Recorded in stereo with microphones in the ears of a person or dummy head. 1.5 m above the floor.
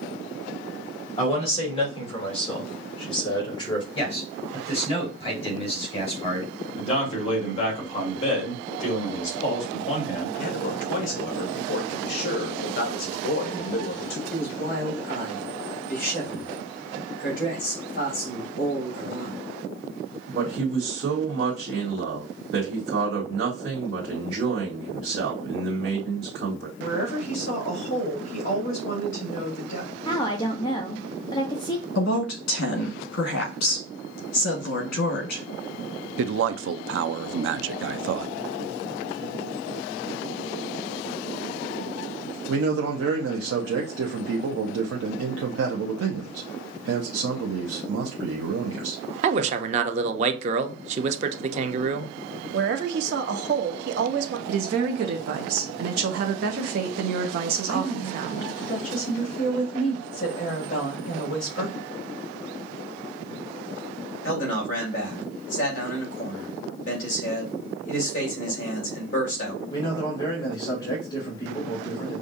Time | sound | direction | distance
1.2 | a man speaking | 35° left (ahead or behind) | 3 m
4.0 | a man speaking | 35° left (ahead or behind) | 3.5 m
6.8 | a man speaking | 40° left (ahead or behind) | 2.5 m
10.4 | a man speaking | 55° left (ahead or behind) | 1.1 m
14.3 | a man speaking | 50° left (ahead or behind) | 2.5 m
20.3 | a man speaking | 65° right (ahead or behind) | 1.7 m
26.8 | a woman speaking | 50° left (ahead or behind) | 2.5 m
30.1 | a woman speaking | 20° left (ahead or behind) | 0.6 m
31.9 | a woman speaking | 65° left (ahead or behind) | 1.9 m
36.2 | a man speaking | 75° right (ahead or behind) | 0.6 m
42.5 | a man speaking | 90° right | 0.8 m
49.2 | a man speaking | 45° right (ahead or behind) | 0.7 m
52.5 | a woman speaking | 70° right (ahead or behind) | 1.0 m
54.5 | a woman speaking | 60° right (ahead or behind) | 0.8 m
57.7 | a woman speaking | 50° left (ahead or behind) | 2 m
64.2 | a man speaking | 45° left (ahead or behind) | 2.5 m
69.7 | a man speaking | 25° left (ahead or behind) | 1.3 m